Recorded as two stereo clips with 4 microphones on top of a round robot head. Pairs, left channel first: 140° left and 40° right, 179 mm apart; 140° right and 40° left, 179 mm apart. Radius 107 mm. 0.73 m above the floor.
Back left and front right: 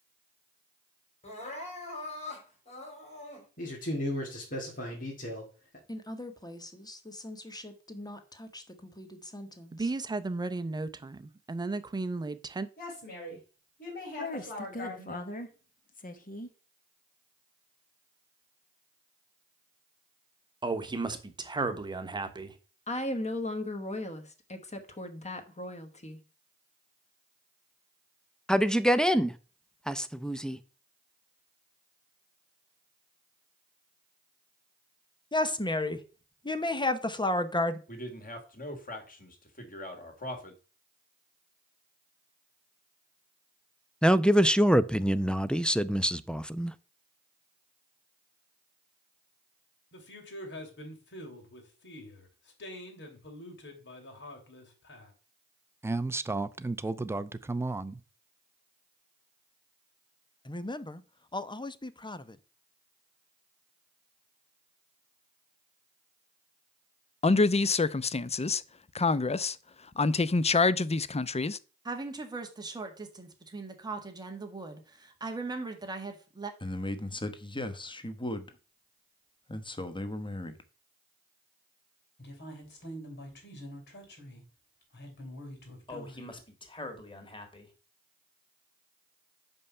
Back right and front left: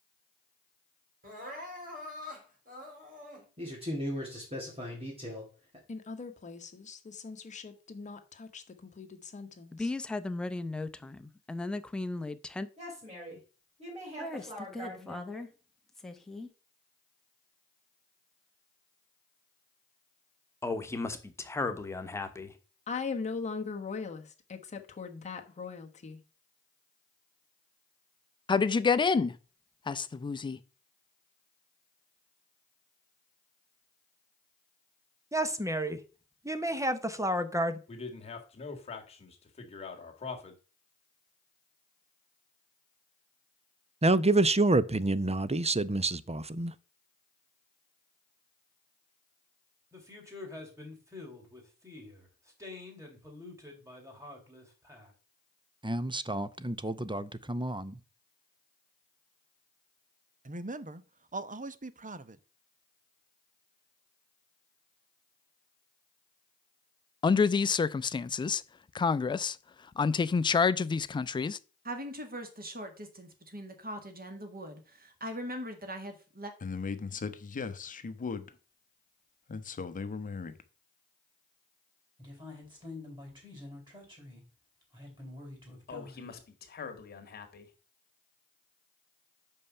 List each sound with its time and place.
1.2 s crying: 85° left, 4 m
3.6 s a man speaking: 100° left, 2.5 m
5.9 s a woman speaking: 160° right, 1.2 m
9.7 s a woman speaking: 60° right, 0.6 m
12.8 s a woman speaking: 100° left, 3.5 m
14.2 s a woman speaking: 135° left, 1.3 m
20.6 s a man speaking: 80° right, 1.1 m
22.9 s a woman speaking: straight behind, 1.1 m
28.5 s a woman speaking: 140° right, 0.6 m
35.3 s a woman speaking: 100° left, 0.9 m
37.9 s a man speaking: 170° left, 2 m
44.0 s a man speaking: 55° left, 0.5 m
49.9 s a man speaking: 115° left, 2.5 m
55.8 s a man speaking: 20° left, 0.6 m
60.5 s a man speaking: 75° left, 0.7 m
67.2 s a man speaking: 170° left, 0.5 m
71.8 s a woman speaking: 20° left, 1.8 m
76.6 s a man speaking: 165° right, 1.0 m
82.2 s a woman speaking: 110° left, 4 m
85.9 s a man speaking: 160° right, 1.7 m